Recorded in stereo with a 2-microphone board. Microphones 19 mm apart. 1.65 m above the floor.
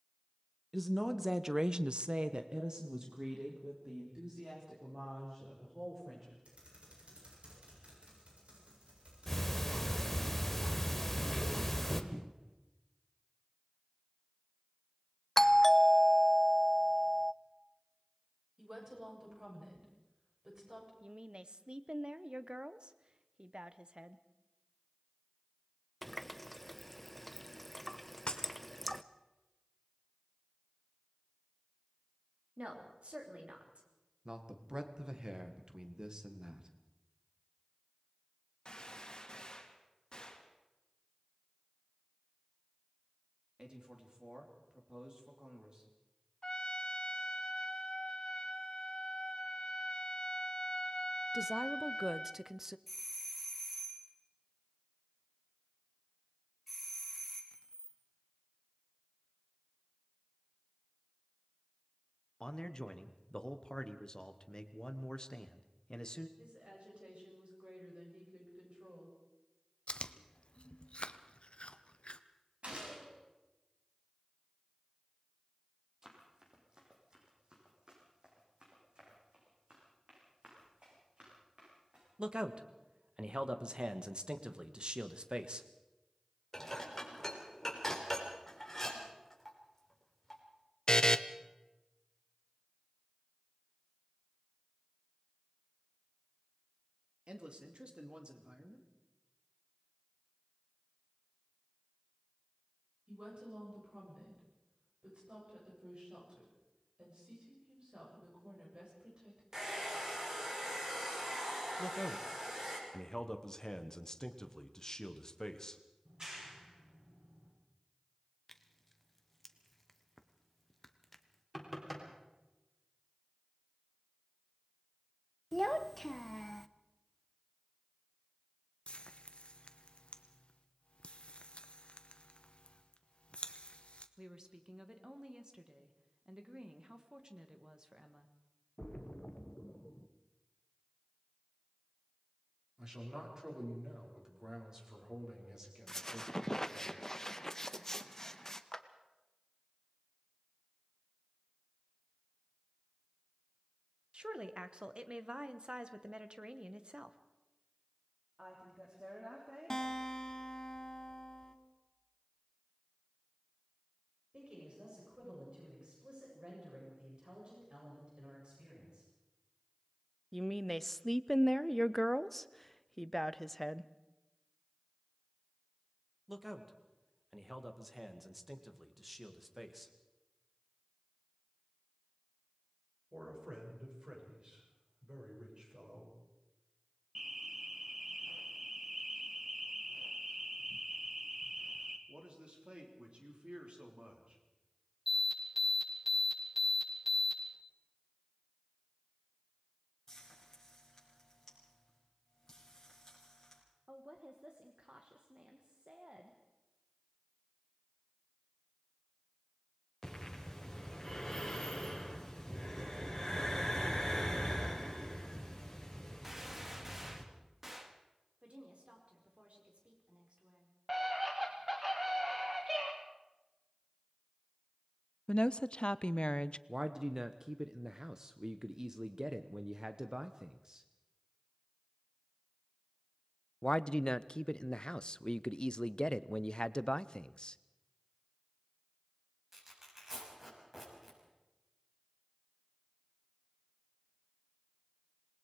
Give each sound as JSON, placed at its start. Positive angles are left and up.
{"t": 0.7, "sound": "a woman speaking", "side_deg": 0, "distance_m": 1.8}
{"t": 6.5, "sound": "typing on a keyboard", "side_deg": -90, "distance_m": 8.0}
{"t": 9.3, "sound": "ticking", "side_deg": 10, "distance_m": 1.5}
{"t": 12.1, "sound": "a cupboard door", "side_deg": -15, "distance_m": 1.2}
{"t": 15.4, "sound": "a doorbell", "side_deg": 25, "distance_m": 0.6}
{"t": 18.6, "sound": "a woman speaking", "side_deg": -30, "distance_m": 7.5}
{"t": 21.0, "sound": "a woman speaking", "side_deg": -55, "distance_m": 0.9}
{"t": 26.0, "sound": "a running tap", "side_deg": 0, "distance_m": 0.6}
{"t": 28.3, "sound": "breaking glass", "side_deg": 50, "distance_m": 2.0}
{"t": 32.6, "sound": "a woman speaking", "side_deg": -85, "distance_m": 3.5}
{"t": 34.2, "sound": "a man speaking", "side_deg": -40, "distance_m": 1.8}
{"t": 38.6, "sound": "a gunshot", "side_deg": 45, "distance_m": 2.5}
{"t": 43.6, "sound": "a man speaking", "side_deg": -40, "distance_m": 3.5}
{"t": 46.4, "sound": "a trumpet", "side_deg": 45, "distance_m": 1.0}
{"t": 51.3, "sound": "a woman speaking", "side_deg": -20, "distance_m": 0.6}
{"t": 52.9, "sound": "a doorbell", "side_deg": 0, "distance_m": 3.5}
{"t": 57.5, "sound": "keys jangling", "side_deg": 50, "distance_m": 1.9}
{"t": 62.4, "sound": "a man speaking", "side_deg": 35, "distance_m": 1.3}
{"t": 66.4, "sound": "a woman speaking", "side_deg": -75, "distance_m": 7.5}
{"t": 69.9, "sound": "chewing", "side_deg": 65, "distance_m": 0.8}
{"t": 72.6, "sound": "a gunshot", "side_deg": -75, "distance_m": 7.0}
{"t": 76.0, "sound": "running footsteps", "side_deg": -30, "distance_m": 4.0}
{"t": 82.2, "sound": "a man speaking", "side_deg": -55, "distance_m": 1.3}
{"t": 86.5, "sound": "dishes clattering", "side_deg": 15, "distance_m": 4.0}
{"t": 90.9, "sound": "a buzzer", "side_deg": 35, "distance_m": 0.8}
{"t": 97.3, "sound": "a man speaking", "side_deg": -55, "distance_m": 2.5}
{"t": 103.1, "sound": "a woman speaking", "side_deg": -55, "distance_m": 7.5}
{"t": 109.5, "sound": "a hair dryer", "side_deg": -30, "distance_m": 6.0}
{"t": 111.8, "sound": "a man speaking", "side_deg": 30, "distance_m": 1.2}
{"t": 116.0, "sound": "a clap", "side_deg": -35, "distance_m": 8.0}
{"t": 118.5, "sound": "tearing paper", "side_deg": 5, "distance_m": 1.1}
{"t": 121.5, "sound": "knocking", "side_deg": -5, "distance_m": 3.5}
{"t": 125.5, "sound": "a child speaking", "side_deg": 10, "distance_m": 0.8}
{"t": 128.9, "sound": "frying", "side_deg": 65, "distance_m": 1.0}
{"t": 134.2, "sound": "a woman speaking", "side_deg": -40, "distance_m": 1.8}
{"t": 138.8, "sound": "a splash", "side_deg": 70, "distance_m": 1.3}
{"t": 142.8, "sound": "a man speaking", "side_deg": -30, "distance_m": 5.5}
{"t": 145.9, "sound": "a squeak", "side_deg": 20, "distance_m": 0.9}
{"t": 148.7, "sound": "a clap", "side_deg": 20, "distance_m": 1.2}
{"t": 154.1, "sound": "a woman speaking", "side_deg": -55, "distance_m": 1.1}
{"t": 158.4, "sound": "a woman speaking", "side_deg": -45, "distance_m": 3.5}
{"t": 159.7, "sound": "a guitar", "side_deg": 25, "distance_m": 1.7}
{"t": 164.3, "sound": "a man speaking", "side_deg": -55, "distance_m": 7.5}
{"t": 170.3, "sound": "a woman speaking", "side_deg": 10, "distance_m": 0.6}
{"t": 176.3, "sound": "a man speaking", "side_deg": -5, "distance_m": 1.9}
{"t": 183.1, "sound": "a man speaking", "side_deg": -45, "distance_m": 6.5}
{"t": 187.2, "sound": "an alarm", "side_deg": -20, "distance_m": 1.8}
{"t": 192.1, "sound": "a man speaking", "side_deg": -60, "distance_m": 3.5}
{"t": 195.1, "sound": "an alarm", "side_deg": -15, "distance_m": 7.5}
{"t": 200.1, "sound": "frying", "side_deg": 20, "distance_m": 6.0}
{"t": 203.9, "sound": "a woman speaking", "side_deg": -70, "distance_m": 1.7}
{"t": 210.0, "sound": "breathing", "side_deg": 15, "distance_m": 5.5}
{"t": 216.2, "sound": "a gunshot", "side_deg": -20, "distance_m": 1.6}
{"t": 218.4, "sound": "a woman speaking", "side_deg": -75, "distance_m": 5.0}
{"t": 220.9, "sound": "a scream", "side_deg": -10, "distance_m": 1.6}
{"t": 225.3, "sound": "a woman speaking", "side_deg": 55, "distance_m": 0.5}
{"t": 226.7, "sound": "a man speaking", "side_deg": -30, "distance_m": 0.8}
{"t": 233.6, "sound": "a man speaking", "side_deg": 45, "distance_m": 0.5}
{"t": 239.5, "sound": "tearing paper", "side_deg": -15, "distance_m": 6.5}